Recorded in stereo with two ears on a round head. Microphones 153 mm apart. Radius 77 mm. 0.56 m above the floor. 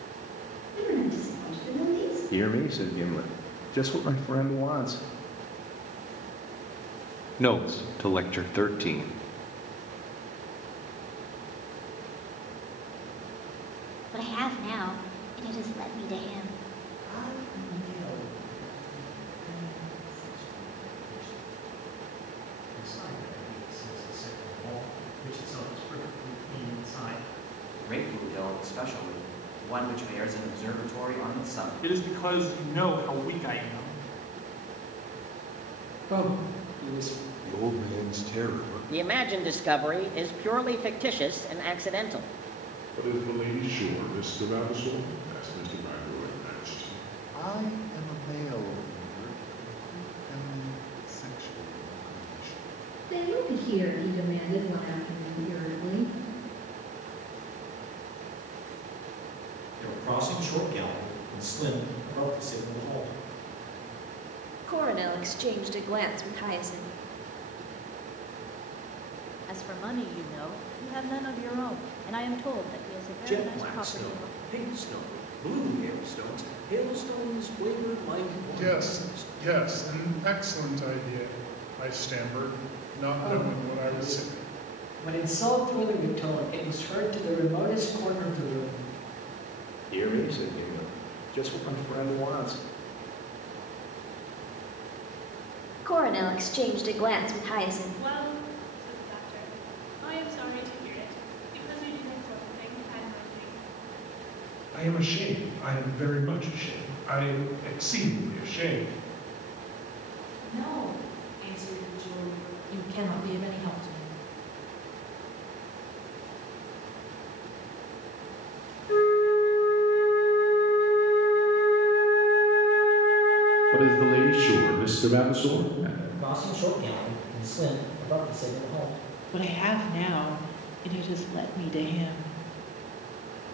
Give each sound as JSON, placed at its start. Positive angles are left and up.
{"t": 0.7, "sound": "a woman speaking", "side_deg": -80, "distance_m": 6.0}
{"t": 2.3, "sound": "a man speaking", "side_deg": 20, "distance_m": 0.7}
{"t": 7.4, "sound": "a man speaking", "side_deg": 10, "distance_m": 0.7}
{"t": 14.1, "sound": "a woman speaking", "side_deg": 0, "distance_m": 1.1}
{"t": 17.1, "sound": "a man speaking", "side_deg": -50, "distance_m": 3.5}
{"t": 22.7, "sound": "a man speaking", "side_deg": 10, "distance_m": 5.0}
{"t": 27.7, "sound": "a man speaking", "side_deg": 0, "distance_m": 3.5}
{"t": 31.8, "sound": "a man speaking", "side_deg": 15, "distance_m": 1.5}
{"t": 36.1, "sound": "a man speaking", "side_deg": -50, "distance_m": 1.8}
{"t": 37.4, "sound": "a man speaking", "side_deg": -25, "distance_m": 1.2}
{"t": 38.9, "sound": "a man speaking", "side_deg": -10, "distance_m": 0.6}
{"t": 43.0, "sound": "a man speaking", "side_deg": -50, "distance_m": 1.4}
{"t": 47.3, "sound": "a man speaking", "side_deg": 15, "distance_m": 1.2}
{"t": 53.1, "sound": "a woman speaking", "side_deg": -70, "distance_m": 6.5}
{"t": 59.8, "sound": "a man speaking", "side_deg": -65, "distance_m": 4.5}
{"t": 64.7, "sound": "a woman speaking", "side_deg": -55, "distance_m": 1.3}
{"t": 69.5, "sound": "a woman speaking", "side_deg": 5, "distance_m": 0.9}
{"t": 73.3, "sound": "a man speaking", "side_deg": -55, "distance_m": 2.0}
{"t": 78.2, "sound": "a man speaking", "side_deg": -65, "distance_m": 2.0}
{"t": 83.2, "sound": "a man speaking", "side_deg": 10, "distance_m": 2.5}
{"t": 89.9, "sound": "a man speaking", "side_deg": 35, "distance_m": 1.6}
{"t": 95.8, "sound": "a woman speaking", "side_deg": 5, "distance_m": 1.7}
{"t": 98.0, "sound": "a woman speaking", "side_deg": -65, "distance_m": 2.5}
{"t": 104.7, "sound": "a man speaking", "side_deg": -5, "distance_m": 4.0}
{"t": 110.4, "sound": "a woman speaking", "side_deg": -25, "distance_m": 4.5}
{"t": 112.7, "sound": "a woman speaking", "side_deg": -45, "distance_m": 2.5}
{"t": 118.9, "sound": "a flute", "side_deg": 65, "distance_m": 1.4}
{"t": 123.7, "sound": "a man speaking", "side_deg": -35, "distance_m": 1.3}
{"t": 126.0, "sound": "a man speaking", "side_deg": -55, "distance_m": 2.0}
{"t": 129.3, "sound": "a woman speaking", "side_deg": 40, "distance_m": 1.1}